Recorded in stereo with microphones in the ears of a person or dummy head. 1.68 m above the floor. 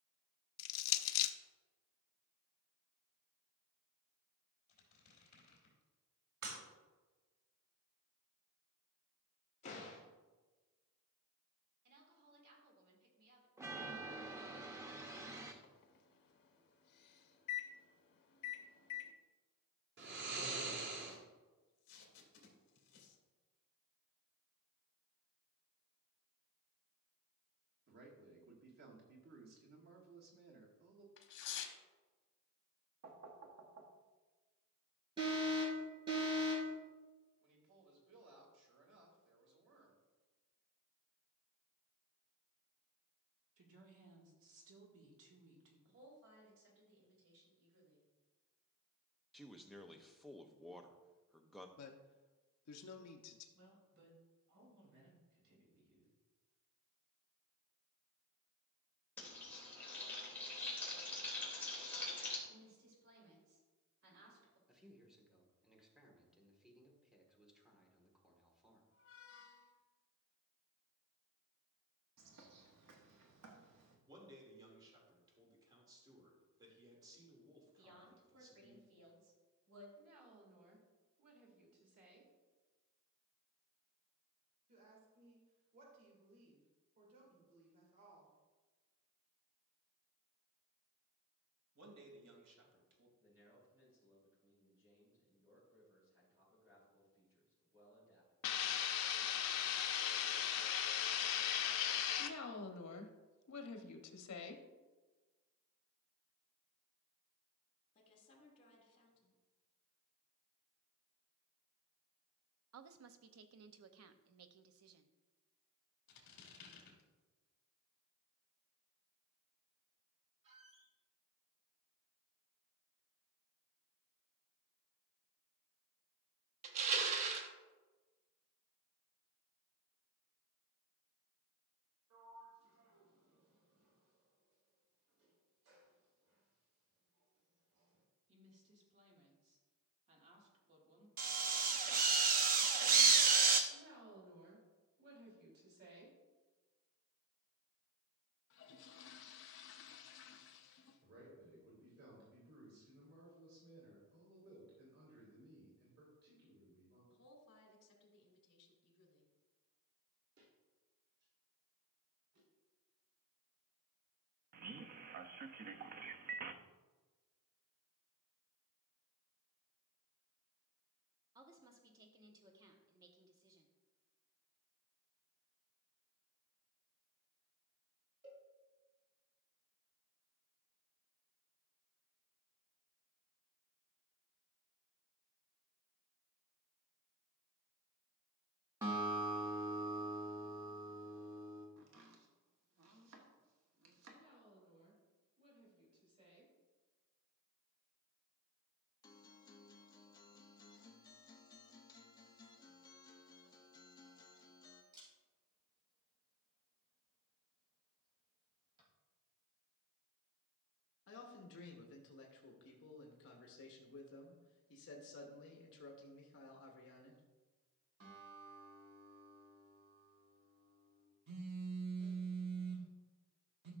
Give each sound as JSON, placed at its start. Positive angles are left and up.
{"t": 0.6, "sound": "crushing", "side_deg": 65, "distance_m": 0.6}
{"t": 4.7, "sound": "a squeak", "side_deg": 45, "distance_m": 4.0}
{"t": 6.4, "sound": "breaking glass", "side_deg": -60, "distance_m": 4.0}
{"t": 9.6, "sound": "a door slam", "side_deg": 35, "distance_m": 2.5}
{"t": 11.8, "sound": "a woman speaking", "side_deg": -50, "distance_m": 2.0}
{"t": 13.6, "sound": "a chime", "side_deg": -15, "distance_m": 0.7}
{"t": 15.6, "sound": "a microwave", "side_deg": 65, "distance_m": 0.8}
{"t": 20.0, "sound": "snoring", "side_deg": -60, "distance_m": 1.8}
{"t": 21.6, "sound": "tape being pulled", "side_deg": 55, "distance_m": 2.5}
{"t": 27.9, "sound": "a man speaking", "side_deg": -55, "distance_m": 1.8}
{"t": 31.2, "sound": "tearing paper", "side_deg": 70, "distance_m": 0.9}
{"t": 33.0, "sound": "knocking", "side_deg": -50, "distance_m": 1.0}
{"t": 35.2, "sound": "an alarm", "side_deg": -25, "distance_m": 3.5}
{"t": 37.4, "sound": "a man speaking", "side_deg": -80, "distance_m": 3.0}
{"t": 43.6, "sound": "a woman speaking", "side_deg": -70, "distance_m": 1.9}
{"t": 45.9, "sound": "a woman speaking", "side_deg": -70, "distance_m": 3.0}
{"t": 49.3, "sound": "a man speaking", "side_deg": 0, "distance_m": 0.7}
{"t": 51.8, "sound": "a man speaking", "side_deg": 85, "distance_m": 0.6}
{"t": 53.5, "sound": "a man speaking", "side_deg": -70, "distance_m": 3.0}
{"t": 59.2, "sound": "frying", "side_deg": 10, "distance_m": 3.0}
{"t": 62.5, "sound": "a woman speaking", "side_deg": -65, "distance_m": 3.5}
{"t": 64.7, "sound": "a man speaking", "side_deg": -5, "distance_m": 1.7}
{"t": 68.9, "sound": "a squeak", "side_deg": 60, "distance_m": 1.7}
{"t": 72.2, "sound": "a bird", "side_deg": -70, "distance_m": 1.5}
{"t": 74.1, "sound": "a man speaking", "side_deg": -25, "distance_m": 2.5}
{"t": 77.8, "sound": "a woman speaking", "side_deg": -80, "distance_m": 3.5}
{"t": 80.0, "sound": "a woman speaking", "side_deg": -45, "distance_m": 1.7}
{"t": 84.7, "sound": "a woman speaking", "side_deg": -45, "distance_m": 2.5}
{"t": 91.8, "sound": "a man speaking", "side_deg": -90, "distance_m": 2.5}
{"t": 93.2, "sound": "a man speaking", "side_deg": -15, "distance_m": 4.5}
{"t": 98.4, "sound": "a hiss", "side_deg": 80, "distance_m": 0.7}
{"t": 102.2, "sound": "a woman speaking", "side_deg": 90, "distance_m": 1.1}
{"t": 108.0, "sound": "a woman speaking", "side_deg": 35, "distance_m": 2.5}
{"t": 112.7, "sound": "a woman speaking", "side_deg": -75, "distance_m": 0.7}
{"t": 116.1, "sound": "a squeak", "side_deg": 55, "distance_m": 2.0}
{"t": 120.4, "sound": "a squeak", "side_deg": -35, "distance_m": 1.8}
{"t": 126.6, "sound": "crushing", "side_deg": -40, "distance_m": 1.0}
{"t": 132.1, "sound": "a sliding door", "side_deg": -75, "distance_m": 3.0}
{"t": 138.3, "sound": "a woman speaking", "side_deg": -35, "distance_m": 2.0}
{"t": 141.2, "sound": "a drill", "side_deg": -40, "distance_m": 0.6}
{"t": 143.7, "sound": "a woman speaking", "side_deg": -60, "distance_m": 4.0}
{"t": 148.5, "sound": "a toilet flushing", "side_deg": 60, "distance_m": 0.6}
{"t": 151.0, "sound": "a man speaking", "side_deg": -65, "distance_m": 3.5}
{"t": 157.1, "sound": "a woman speaking", "side_deg": 65, "distance_m": 2.5}
{"t": 160.4, "sound": "footsteps", "side_deg": -60, "distance_m": 4.0}
{"t": 164.5, "sound": "a man speaking", "side_deg": -50, "distance_m": 0.6}
{"t": 171.3, "sound": "a woman speaking", "side_deg": -25, "distance_m": 1.2}
{"t": 178.2, "sound": "a cowbell", "side_deg": -50, "distance_m": 2.5}
{"t": 188.8, "sound": "a guitar", "side_deg": -15, "distance_m": 1.7}
{"t": 191.8, "sound": "chopping", "side_deg": -75, "distance_m": 1.4}
{"t": 194.1, "sound": "a woman speaking", "side_deg": -35, "distance_m": 3.5}
{"t": 199.0, "sound": "a guitar", "side_deg": 20, "distance_m": 0.8}
{"t": 204.9, "sound": "a camera shutter", "side_deg": -25, "distance_m": 3.0}
{"t": 211.1, "sound": "a man speaking", "side_deg": 60, "distance_m": 1.0}
{"t": 218.0, "sound": "a guitar", "side_deg": -70, "distance_m": 3.0}
{"t": 221.3, "sound": "a phone buzzing", "side_deg": -50, "distance_m": 1.1}